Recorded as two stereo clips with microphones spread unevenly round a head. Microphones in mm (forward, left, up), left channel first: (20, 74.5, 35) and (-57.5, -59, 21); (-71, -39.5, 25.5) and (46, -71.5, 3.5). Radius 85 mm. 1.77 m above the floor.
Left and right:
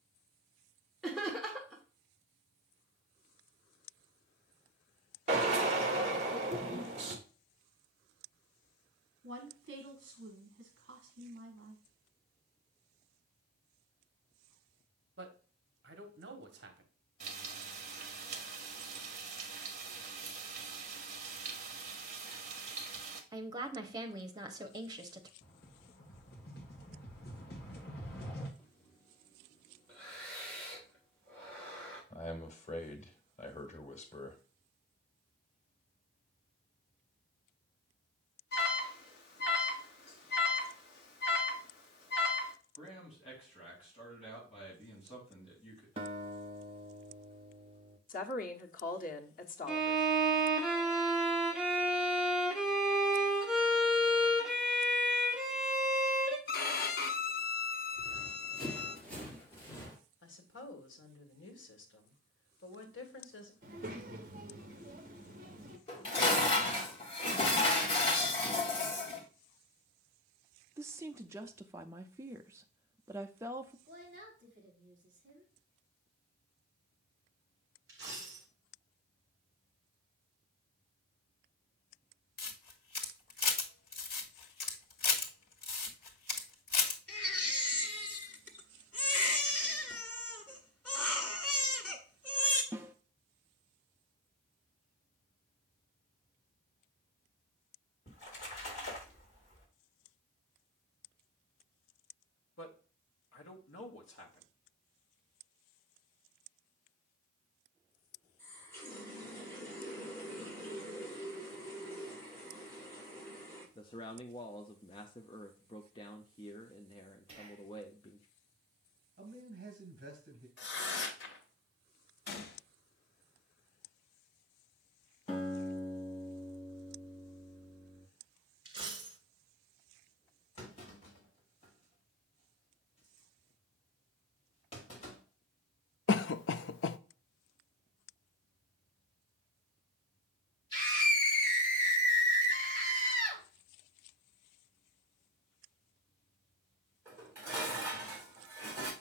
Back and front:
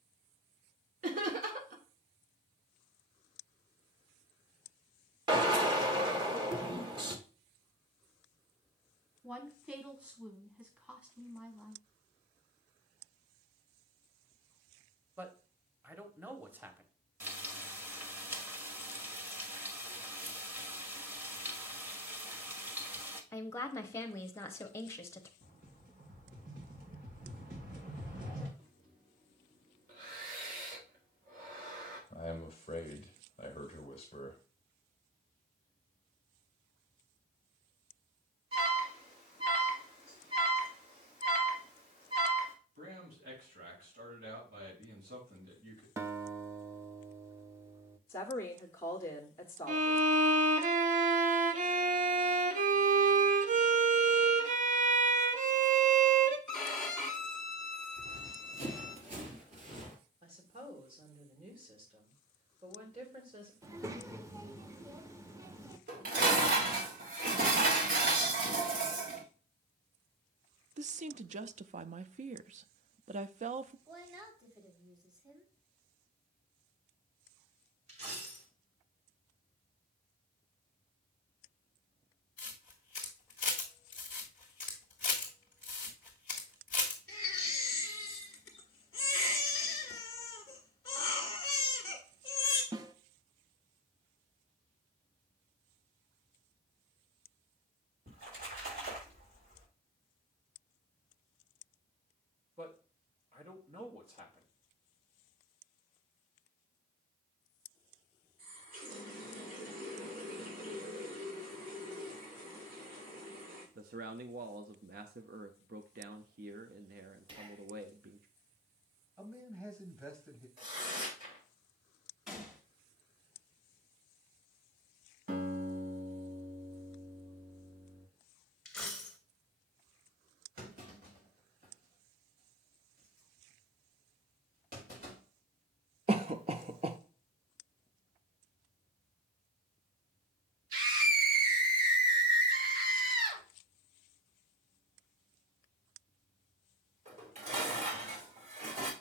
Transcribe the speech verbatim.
One fatal swoon has cost me my life. But I don't know what's happened. I am glad my family is not so anxious to... Th I am afraid, I heard her whisper. Graham's extract started out by being something that you could... Savarine had called in at Stolliver's. I suppose under the new system, but what difference is... This seemed to justify my fears, but I fell for... Why not if it abuses him? But I don't know what's happened. The surrounding walls of massive earth broke down here and there and tumbled away. Being... A man has invested his...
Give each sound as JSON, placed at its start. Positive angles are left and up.
{"t": 1.0, "sound": "laughter", "azimuth_deg": -30, "distance_m": 1.4}
{"t": 5.3, "sound": "a drill", "azimuth_deg": -70, "distance_m": 1.6}
{"t": 9.2, "sound": "a woman speaking", "azimuth_deg": -100, "distance_m": 1.3}
{"t": 15.2, "sound": "a man speaking", "azimuth_deg": -95, "distance_m": 1.2}
{"t": 17.2, "sound": "frying", "azimuth_deg": -95, "distance_m": 1.3}
{"t": 23.3, "sound": "a woman speaking", "azimuth_deg": -175, "distance_m": 0.8}
{"t": 25.4, "sound": "a rattle", "azimuth_deg": 25, "distance_m": 1.7}
{"t": 28.6, "sound": "breathing", "azimuth_deg": -20, "distance_m": 3.5}
{"t": 32.1, "sound": "a man speaking", "azimuth_deg": 105, "distance_m": 1.3}
{"t": 38.5, "sound": "an alarm", "azimuth_deg": 35, "distance_m": 1.8}
{"t": 42.8, "sound": "a man speaking", "azimuth_deg": 5, "distance_m": 4.0}
{"t": 46.0, "sound": "a guitar", "azimuth_deg": -85, "distance_m": 0.7}
{"t": 48.1, "sound": "a woman speaking", "azimuth_deg": 90, "distance_m": 1.2}
{"t": 49.7, "sound": "a violin", "azimuth_deg": -30, "distance_m": 1.0}
{"t": 56.5, "sound": "a violin", "azimuth_deg": 80, "distance_m": 0.8}
{"t": 58.0, "sound": "running footsteps", "azimuth_deg": -40, "distance_m": 2.5}
{"t": 60.2, "sound": "a woman speaking", "azimuth_deg": 45, "distance_m": 1.9}
{"t": 63.6, "sound": "a child speaking", "azimuth_deg": -85, "distance_m": 1.1}
{"t": 65.9, "sound": "dishes clattering", "azimuth_deg": 5, "distance_m": 1.6}
{"t": 70.8, "sound": "a woman speaking", "azimuth_deg": -45, "distance_m": 0.5}
{"t": 73.9, "sound": "a woman speaking", "azimuth_deg": -75, "distance_m": 3.5}
{"t": 77.9, "sound": "a dropped coin", "azimuth_deg": -45, "distance_m": 3.0}
{"t": 82.4, "sound": "a camera shutter", "azimuth_deg": 70, "distance_m": 1.6}
{"t": 87.1, "sound": "a baby crying", "azimuth_deg": 130, "distance_m": 1.7}
{"t": 92.7, "sound": "a snare drum", "azimuth_deg": -50, "distance_m": 0.5}
{"t": 98.1, "sound": "a splash", "azimuth_deg": 10, "distance_m": 4.0}
{"t": 102.6, "sound": "a man speaking", "azimuth_deg": 45, "distance_m": 1.4}
{"t": 108.4, "sound": "a running tap", "azimuth_deg": -15, "distance_m": 3.0}
{"t": 113.8, "sound": "a man speaking", "azimuth_deg": 0, "distance_m": 0.5}
{"t": 117.3, "sound": "whispering", "azimuth_deg": -65, "distance_m": 2.5}
{"t": 119.2, "sound": "a man speaking", "azimuth_deg": -80, "distance_m": 2.0}
{"t": 120.6, "sound": "tearing paper", "azimuth_deg": 55, "distance_m": 1.9}
{"t": 122.3, "sound": "a gunshot", "azimuth_deg": 75, "distance_m": 1.0}
{"t": 125.3, "sound": "a guitar", "azimuth_deg": 0, "distance_m": 3.0}
{"t": 128.7, "sound": "a dropped coin", "azimuth_deg": -145, "distance_m": 1.6}
{"t": 130.6, "sound": "a clunk", "azimuth_deg": 5, "distance_m": 4.5}
{"t": 136.1, "sound": "a cough", "azimuth_deg": 40, "distance_m": 0.5}
{"t": 140.7, "sound": "a scream", "azimuth_deg": -5, "distance_m": 2.5}
{"t": 147.1, "sound": "dishes clattering", "azimuth_deg": -40, "distance_m": 4.5}